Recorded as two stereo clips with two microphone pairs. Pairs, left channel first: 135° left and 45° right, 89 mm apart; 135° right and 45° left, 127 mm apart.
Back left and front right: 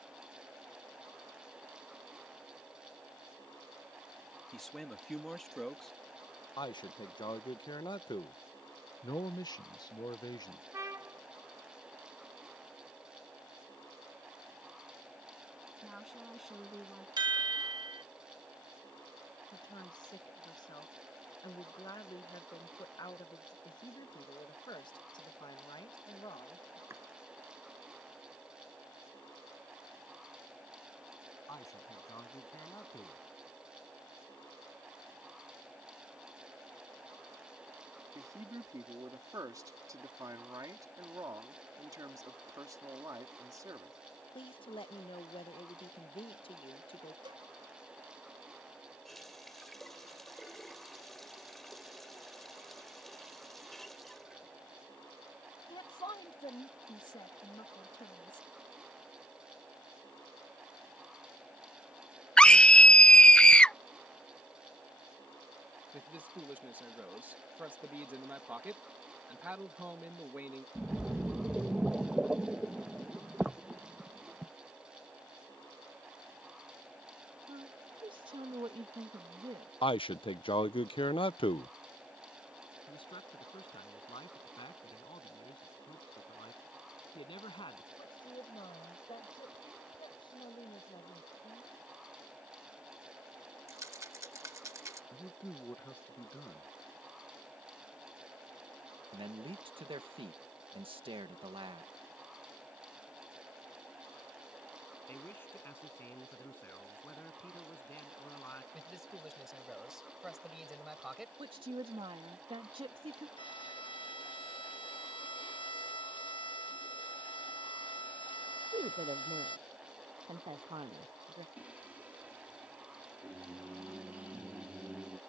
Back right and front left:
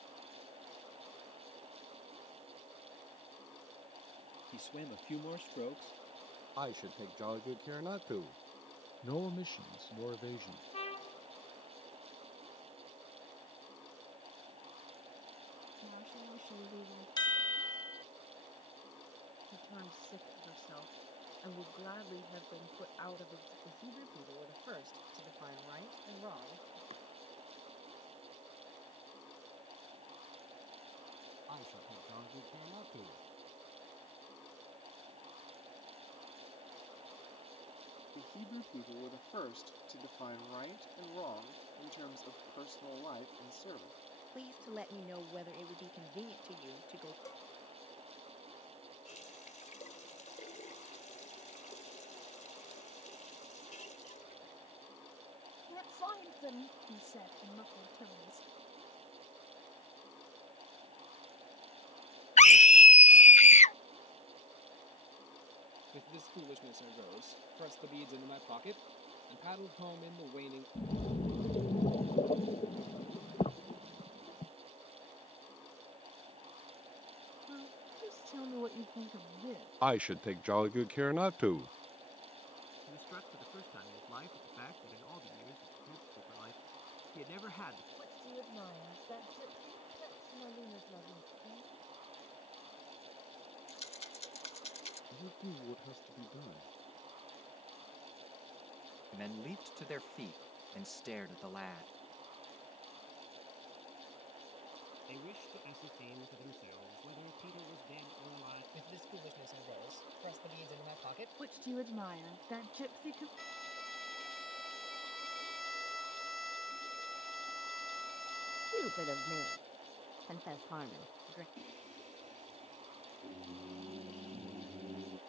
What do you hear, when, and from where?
4.5 s a man speaking: 140° right
6.6 s a man speaking: 100° left
9.0 s a man speaking: 175° left
10.7 s a trumpet: 100° right
15.8 s a woman speaking: 40° left
17.2 s a chime: 80° right
19.5 s a woman speaking: 170° left
23.6 s a man speaking: 100° left
26.9 s chopping: 10° left
31.5 s a man speaking: 85° left
38.1 s a man speaking: 95° right
44.4 s a woman speaking: 125° left
47.2 s a cowbell: 70° right
49.0 s a running tap: 140° right
55.7 s a woman speaking: 165° left
62.4 s a scream: 145° right
65.9 s a man speaking: 25° left
70.8 s a splash: 125° right
77.5 s a woman speaking: 25° right
79.8 s a man speaking: 130° left
82.9 s a man speaking: 150° left
88.0 s a woman speaking: 160° left
93.7 s a rattle: 100° right
95.1 s a man speaking: 160° right
99.1 s a man speaking: 45° right
105.1 s a man speaking: 70° left
108.7 s a man speaking: 40° left
111.4 s a woman speaking: 30° right
113.4 s a violin: 135° left
118.6 s a woman speaking: 40° right
121.6 s singing: 25° left